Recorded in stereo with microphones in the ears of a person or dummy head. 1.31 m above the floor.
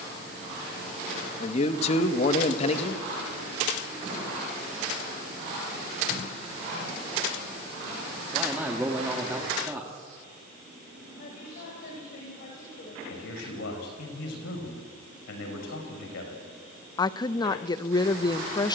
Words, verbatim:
And you too, Warner and Pennington? Why am I rolling all about the shop? Here she was, in his room, and they were talking together. I could not get rid of the impression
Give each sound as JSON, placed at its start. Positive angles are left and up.
{"t": 1.4, "sound": "a man speaking", "side_deg": 40, "distance_m": 1.6}
{"t": 8.3, "sound": "a man speaking", "side_deg": -10, "distance_m": 2.0}
{"t": 11.2, "sound": "a woman speaking", "side_deg": 60, "distance_m": 5.0}
{"t": 13.1, "sound": "a man speaking", "side_deg": 80, "distance_m": 6.0}
{"t": 17.0, "sound": "a woman speaking", "side_deg": 25, "distance_m": 0.7}